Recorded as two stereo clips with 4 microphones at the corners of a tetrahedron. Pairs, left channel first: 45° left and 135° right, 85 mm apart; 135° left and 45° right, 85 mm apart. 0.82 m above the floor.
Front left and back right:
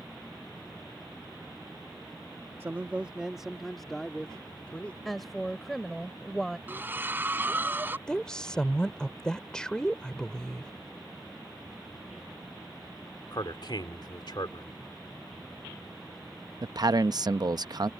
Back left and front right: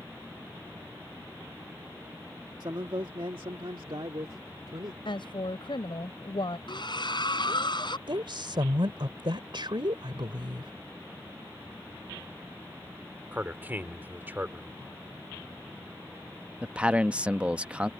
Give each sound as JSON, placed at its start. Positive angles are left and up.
{"t": 2.6, "sound": "a man speaking", "azimuth_deg": -75}
{"t": 5.0, "sound": "a woman speaking", "azimuth_deg": 135}
{"t": 6.7, "sound": "a splash", "azimuth_deg": 160}
{"t": 8.1, "sound": "a woman speaking", "azimuth_deg": -35}
{"t": 13.3, "sound": "a man speaking", "azimuth_deg": 20}
{"t": 16.6, "sound": "a man speaking", "azimuth_deg": -115}